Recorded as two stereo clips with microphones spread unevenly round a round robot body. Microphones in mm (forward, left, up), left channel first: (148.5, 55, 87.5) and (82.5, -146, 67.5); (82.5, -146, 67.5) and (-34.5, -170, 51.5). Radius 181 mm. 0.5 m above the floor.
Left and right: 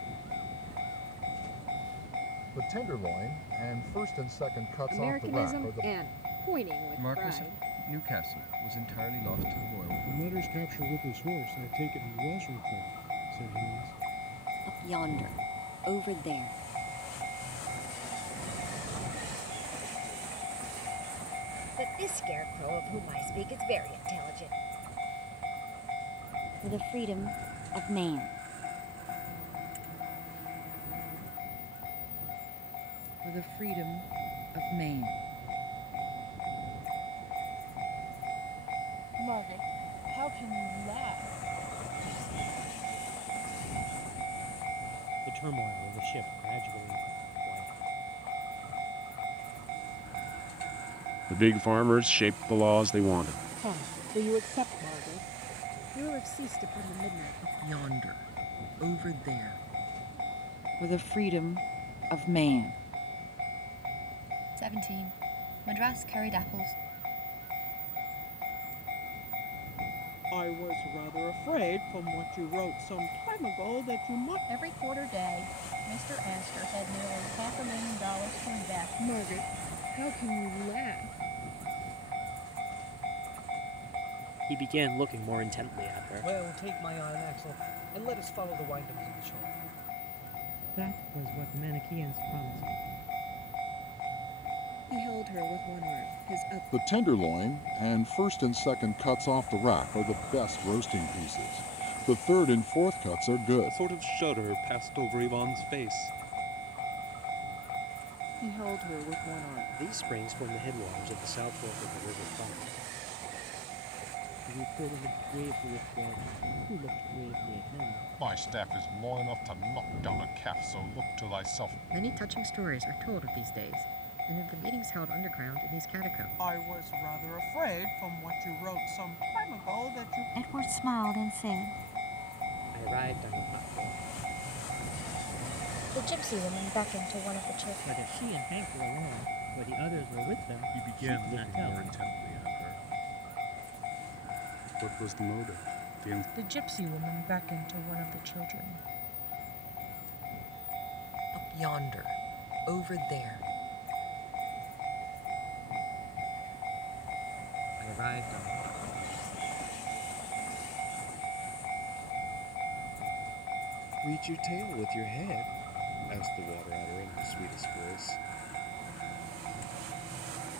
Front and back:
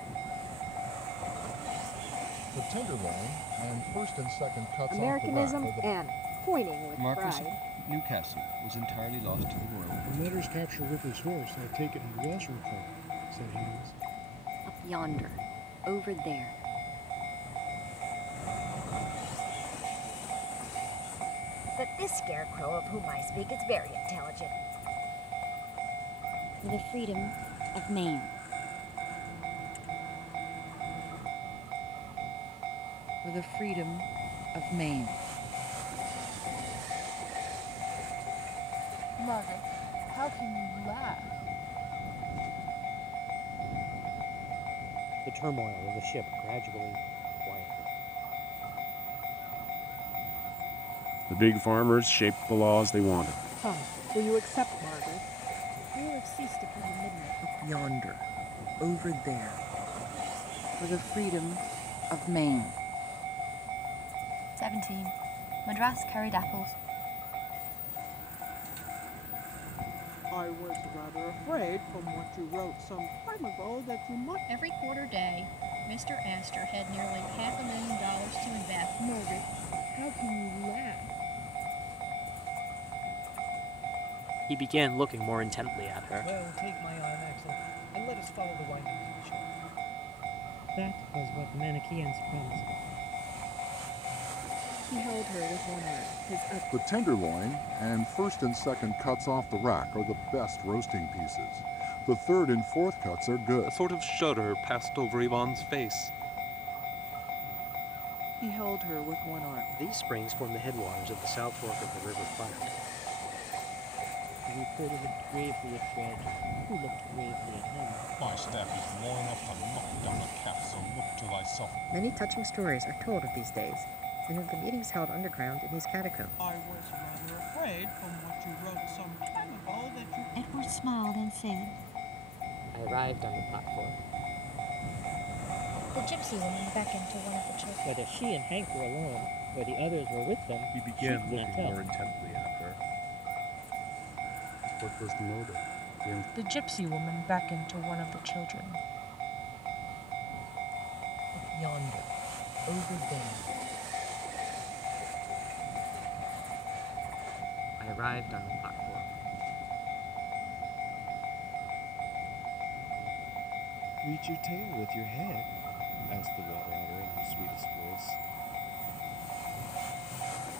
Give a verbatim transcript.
The Tenderloin and first and second cuts Americanism off the and pointing with Marquis pride. Newcastle was entirely lost to the royal. The letters capture Ripley's horse. I take it in Welsh report, said Haynes. Up yonder, over there. But this scarecrow of whom I speak is very intelligent. For the freedom of man. For the freedom of man. Margaret, how can you laugh? The turmoil of the ship gradually quieted. The big farmers shaped the laws they wanted. Come, will you accept, Margaret? We will have ceased to put in midnight. Up yonder, over there. For the freedom of man. Seventeen. Madras carried apples. I was rather afraid from what you wrote some time ago that you might... Every quarter day, Mister Astor had nearly half a million dollars to invest. Margaret, how can you laugh? He began looking more intently at her. Well, take my arm, Axel, and let us follow the windings of the shore. That was what the Manichaeans promised. He held her with one arm, his up. The tenderloin and first and second cuts off the rack are the best roasting pieces. The third and fourth cuts are good. A sort of shudder passed over Yvonne's face. He held her with one arm. These springs form the headwaters of the south fork of the River Fire. We could have looked gravely at Fred, who looked gravely at him. My staff is long enough to knock down a calf, so look to thyself. Many touching stories are told of these days, and of the meetings held underground in these catacombs. I was rather afraid from what you wrote some time ago that you... Edward smiled and said, I arrived on the platform. The gypsy woman beckoned to one of the children. But if she and Hank were alone, or the others were with them, he began looking more intently at her. What was the motive? The, the gypsy woman beckoned to one of the children. Up yonder, over there. I arrived on the platform. Read your tale with your head, asked the water otter in the sweetest voice.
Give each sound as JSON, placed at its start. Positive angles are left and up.
{"t": 2.5, "sound": "a man speaking", "azimuth_deg": 150}
{"t": 4.9, "sound": "a woman speaking", "azimuth_deg": -110}
{"t": 7.0, "sound": "a man speaking", "azimuth_deg": -160}
{"t": 10.1, "sound": "a man speaking", "azimuth_deg": -175}
{"t": 14.7, "sound": "a woman speaking", "azimuth_deg": 130}
{"t": 21.8, "sound": "a woman speaking", "azimuth_deg": -60}
{"t": 26.6, "sound": "a woman speaking", "azimuth_deg": -25}
{"t": 33.2, "sound": "a woman speaking", "azimuth_deg": -75}
{"t": 39.2, "sound": "a woman speaking", "azimuth_deg": -50}
{"t": 45.2, "sound": "a man speaking", "azimuth_deg": -100}
{"t": 51.3, "sound": "a man speaking", "azimuth_deg": -50}
{"t": 53.6, "sound": "a woman speaking", "azimuth_deg": -60}
{"t": 56.0, "sound": "a woman speaking", "azimuth_deg": -5}
{"t": 57.4, "sound": "a woman speaking", "azimuth_deg": -100}
{"t": 60.8, "sound": "a woman speaking", "azimuth_deg": 50}
{"t": 64.6, "sound": "a woman speaking", "azimuth_deg": -60}
{"t": 70.3, "sound": "a woman speaking", "azimuth_deg": 50}
{"t": 74.5, "sound": "a woman speaking", "azimuth_deg": 170}
{"t": 79.0, "sound": "a woman speaking", "azimuth_deg": 25}
{"t": 84.5, "sound": "a man speaking", "azimuth_deg": -90}
{"t": 86.2, "sound": "a man speaking", "azimuth_deg": 10}
{"t": 90.8, "sound": "a man speaking", "azimuth_deg": -170}
{"t": 94.9, "sound": "a woman speaking", "azimuth_deg": -65}
{"t": 96.7, "sound": "a man speaking", "azimuth_deg": 55}
{"t": 103.7, "sound": "a man speaking", "azimuth_deg": -95}
{"t": 108.4, "sound": "a woman speaking", "azimuth_deg": -110}
{"t": 109.7, "sound": "a man speaking", "azimuth_deg": -70}
{"t": 114.5, "sound": "a woman speaking", "azimuth_deg": -175}
{"t": 118.2, "sound": "a man speaking", "azimuth_deg": -20}
{"t": 121.9, "sound": "a man speaking", "azimuth_deg": -100}
{"t": 126.4, "sound": "a woman speaking", "azimuth_deg": 0}
{"t": 130.3, "sound": "a woman speaking", "azimuth_deg": -10}
{"t": 132.7, "sound": "a man speaking", "azimuth_deg": -145}
{"t": 135.9, "sound": "a woman speaking", "azimuth_deg": 0}
{"t": 137.8, "sound": "a man speaking", "azimuth_deg": -140}
{"t": 140.7, "sound": "a man speaking", "azimuth_deg": -95}
{"t": 144.8, "sound": "a man speaking", "azimuth_deg": 80}
{"t": 146.3, "sound": "a woman speaking", "azimuth_deg": -75}
{"t": 151.3, "sound": "a woman speaking", "azimuth_deg": 60}
{"t": 157.8, "sound": "a man speaking", "azimuth_deg": -70}
{"t": 164.0, "sound": "a man speaking", "azimuth_deg": 25}